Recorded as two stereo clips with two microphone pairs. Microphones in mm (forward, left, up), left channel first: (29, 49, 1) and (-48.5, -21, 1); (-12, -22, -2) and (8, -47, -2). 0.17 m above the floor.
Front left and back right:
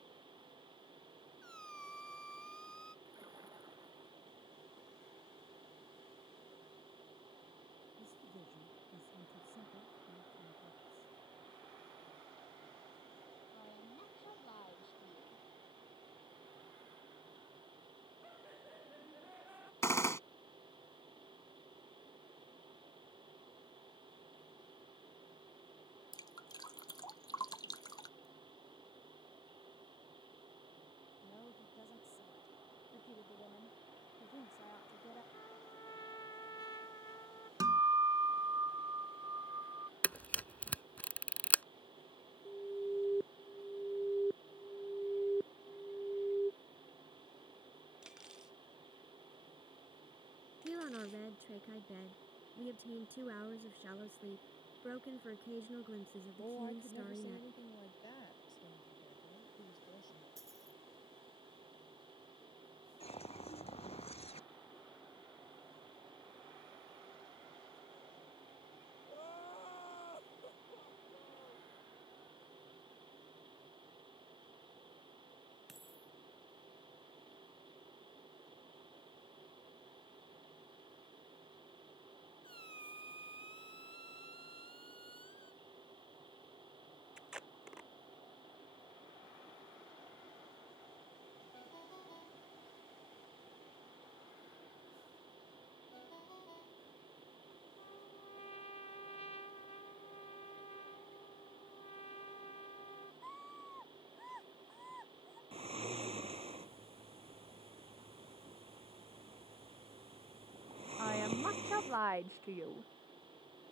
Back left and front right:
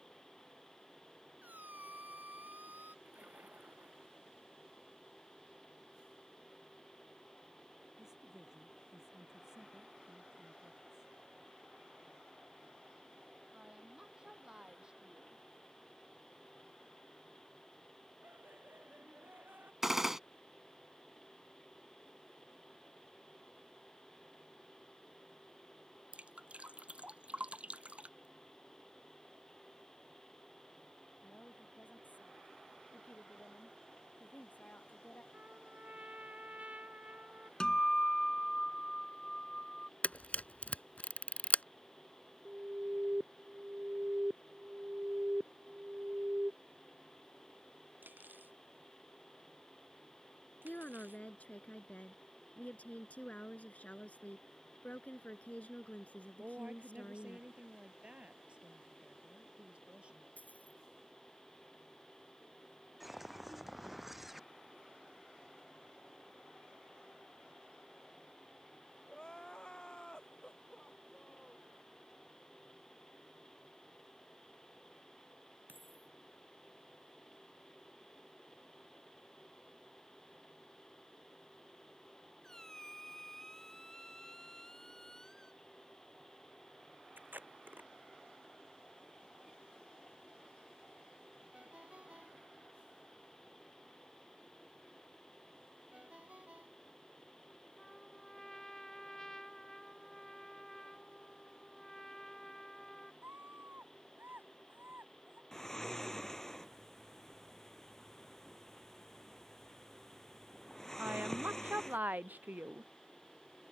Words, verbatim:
This division is entered simple and complex. I am not surprised to you. No, he doesn't suck, repeated the woman. He thinks I ought to get up. Here on our red, trachite bed, we obtained two hours of shallow sleep, broken for occasional glimpses of the oh, keen starry night. Oh, I could never say anything like that. He was bullshit. Obliged to you.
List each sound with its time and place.
1.4 s a squeak: 40° right
3.0 s a splash: 85° right
8.0 s a man speaking: 125° right
13.5 s a woman speaking: 15° left
18.2 s laughter: 65° right
19.8 s a gunshot: 15° left
26.1 s dripping: 5° right
31.2 s a woman speaking: 105° left
35.3 s a trumpet: 10° right
37.6 s a guitar: 175° right
40.0 s a camera shutter: 115° left
42.5 s an alarm: 50° right
48.0 s cutlery clinking: 55° right
50.6 s a woman speaking: 155° left
56.4 s a woman speaking: straight ahead
60.4 s a dropped coin: 165° left
63.0 s a whoosh: 30° left
69.1 s crying: 65° left
75.7 s a dropped coin: 50° right
82.4 s a squeak: 55° left
87.2 s tape being pulled: 55° right
91.5 s a ringtone: 5° right
97.8 s a trumpet: 55° left
103.2 s a scream: 50° right
105.5 s snoring: 155° right
111.0 s a woman speaking: 75° right